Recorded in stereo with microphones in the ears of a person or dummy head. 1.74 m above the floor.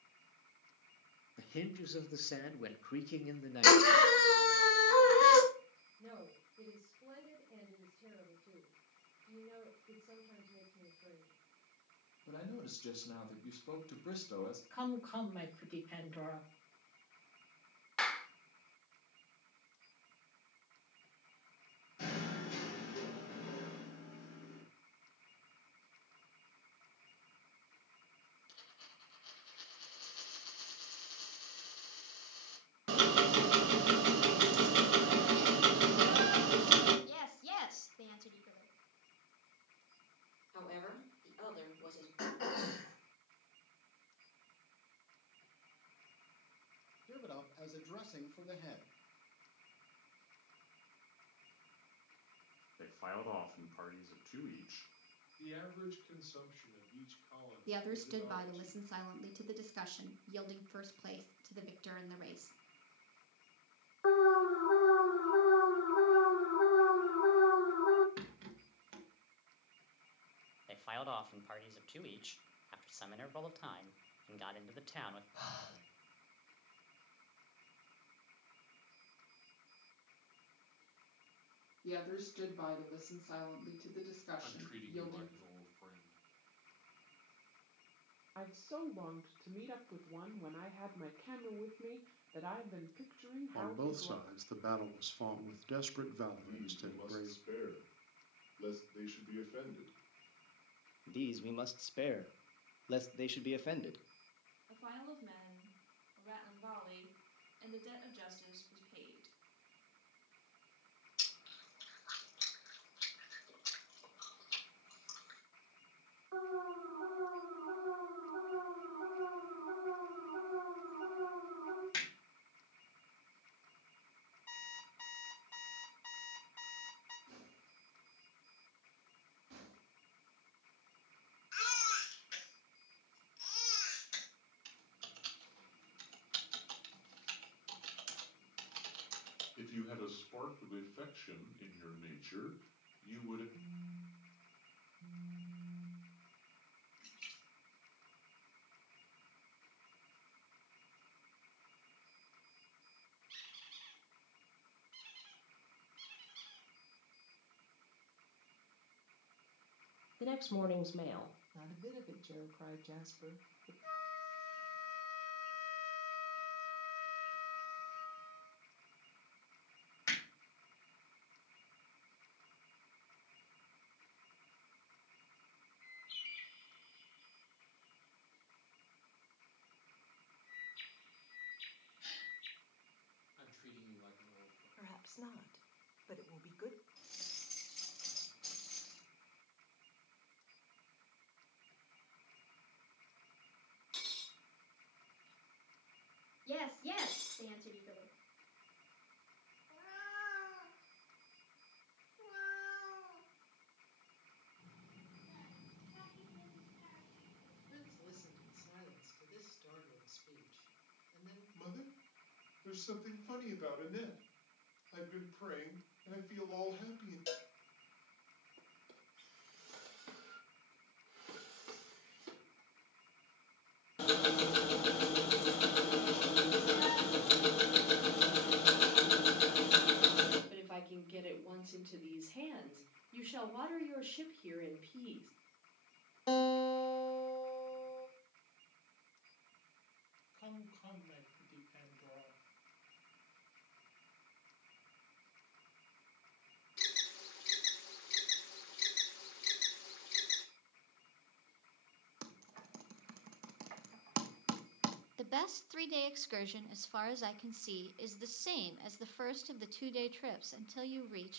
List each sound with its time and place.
1.4 s a man speaking: 55° left (ahead or behind), 0.9 m
3.6 s a scream: 70° left (ahead or behind), 3 m
6.0 s a woman speaking: 20° right (ahead or behind), 2.5 m
12.3 s a man speaking: 85° left, 1.7 m
14.7 s a woman speaking: 10° left (ahead or behind), 4.5 m
18.0 s a clap: 5° left (ahead or behind), 0.8 m
22.0 s knocking: 50° left (ahead or behind), 4.5 m
28.5 s a dropped coin: 30° left (ahead or behind), 4.5 m
32.9 s ticking: 70° right (ahead or behind), 1.2 m
37.1 s a woman speaking: 75° left (ahead or behind), 1.8 m
40.5 s a woman speaking: 50° left (ahead or behind), 7.5 m
42.2 s throat clearing: 65° left (ahead or behind), 5 m
47.1 s a man speaking: 20° left (ahead or behind), 1.9 m
52.8 s a man speaking: 70° left (ahead or behind), 1.1 m
55.4 s a man speaking: 65° left (ahead or behind), 4 m
57.7 s a woman speaking: 85° right, 1.0 m
64.0 s an alarm: 60° left (ahead or behind), 0.7 m
68.2 s a rattle: 70° right (ahead or behind), 1.5 m
70.7 s a man speaking: centre (ahead or behind), 0.9 m
75.3 s breathing: 80° left, 1.4 m
81.8 s a woman speaking: 85° left, 3.5 m
84.4 s a man speaking: 5° left (ahead or behind), 2.5 m
88.3 s a woman speaking: 15° right (ahead or behind), 1.2 m
93.5 s a man speaking: 70° right (ahead or behind), 1.0 m
96.3 s a man speaking: 60° left (ahead or behind), 4.5 m
101.1 s a man speaking: 45° left (ahead or behind), 0.6 m
104.7 s a woman speaking: 60° right (ahead or behind), 3.5 m
111.2 s chewing: 20° left (ahead or behind), 4 m
116.3 s an alarm: 80° right, 2.5 m
121.9 s hammering: 25° left (ahead or behind), 3.5 m
124.5 s an alarm clock: 10° left (ahead or behind), 4.5 m
127.3 s knocking: 65° right (ahead or behind), 3 m
131.5 s a baby crying: 65° left (ahead or behind), 3 m
134.7 s typing on a keyboard: 80° right, 1.5 m
139.6 s a man speaking: 30° left (ahead or behind), 3.5 m
143.5 s a phone buzzing: 45° right (ahead or behind), 0.7 m
147.0 s a splash: 5° right (ahead or behind), 4.5 m
153.3 s a squeak: 50° right (ahead or behind), 5 m
160.2 s a woman speaking: 70° left (ahead or behind), 1.0 m
161.5 s a woman speaking: 20° right (ahead or behind), 1.3 m
163.8 s a flute: 75° left (ahead or behind), 5.5 m
170.1 s hammering: 20° left (ahead or behind), 5 m
175.8 s a bird: 75° left (ahead or behind), 3 m
182.0 s a gasp: 50° left (ahead or behind), 6 m
183.4 s a man speaking: 60° left (ahead or behind), 6 m
184.8 s a woman speaking: 15° left (ahead or behind), 1.0 m
187.0 s keys jangling: 5° left (ahead or behind), 2.5 m
193.9 s cutlery clinking: 5° left (ahead or behind), 2 m
196.5 s a woman speaking: 15° left (ahead or behind), 5 m
199.7 s a cat meowing: 55° left (ahead or behind), 2.5 m
204.6 s a child speaking: 45° left (ahead or behind), 7.5 m
207.7 s a woman speaking: 50° left (ahead or behind), 7.5 m
211.5 s a man speaking: 60° left (ahead or behind), 6.5 m
217.3 s a cowbell: 55° left (ahead or behind), 1.4 m
218.6 s a drawer: 65° right (ahead or behind), 2.5 m
224.0 s ticking: 35° left (ahead or behind), 1.9 m
230.5 s a woman speaking: 10° right (ahead or behind), 4 m
236.3 s a guitar: 25° left (ahead or behind), 2.5 m
240.3 s a woman speaking: 50° left (ahead or behind), 3 m
246.8 s an alarm: 55° left (ahead or behind), 1.4 m
252.2 s typing on a keyboard: 45° right (ahead or behind), 0.5 m
255.2 s a woman speaking: 65° right (ahead or behind), 0.5 m